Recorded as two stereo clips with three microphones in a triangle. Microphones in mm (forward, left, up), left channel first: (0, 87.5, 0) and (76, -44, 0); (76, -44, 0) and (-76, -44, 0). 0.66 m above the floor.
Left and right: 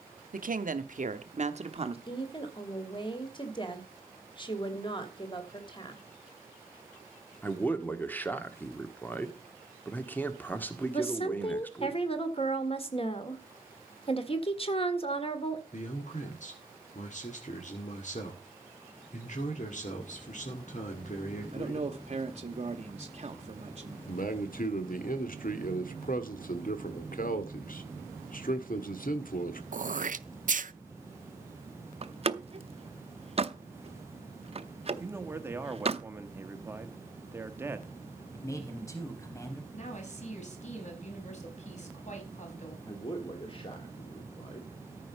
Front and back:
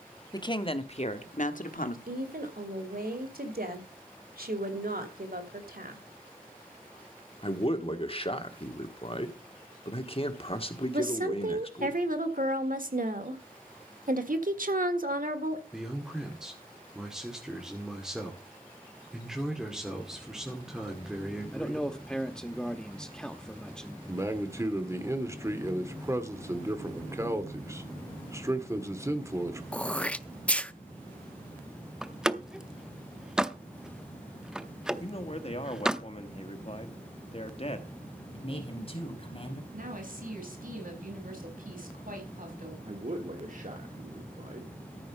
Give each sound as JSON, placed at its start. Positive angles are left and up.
{"t": 0.3, "sound": "a woman speaking", "azimuth_deg": -60, "distance_m": 1.1}
{"t": 2.1, "sound": "a woman speaking", "azimuth_deg": 175, "distance_m": 2.5}
{"t": 7.4, "sound": "a man speaking", "azimuth_deg": 45, "distance_m": 1.6}
{"t": 10.9, "sound": "a woman speaking", "azimuth_deg": 165, "distance_m": 1.9}
{"t": 15.7, "sound": "a man speaking", "azimuth_deg": 95, "distance_m": 2.0}
{"t": 21.5, "sound": "a man speaking", "azimuth_deg": -85, "distance_m": 0.9}
{"t": 24.1, "sound": "a man speaking", "azimuth_deg": 110, "distance_m": 1.7}
{"t": 29.7, "sound": "throat clearing", "azimuth_deg": -80, "distance_m": 0.6}
{"t": 32.0, "sound": "a door slam", "azimuth_deg": -95, "distance_m": 0.7}
{"t": 35.0, "sound": "a man speaking", "azimuth_deg": 5, "distance_m": 1.4}
{"t": 38.3, "sound": "a man speaking", "azimuth_deg": 50, "distance_m": 4.0}
{"t": 39.7, "sound": "a woman speaking", "azimuth_deg": 160, "distance_m": 5.0}
{"t": 42.9, "sound": "a man speaking", "azimuth_deg": 165, "distance_m": 1.8}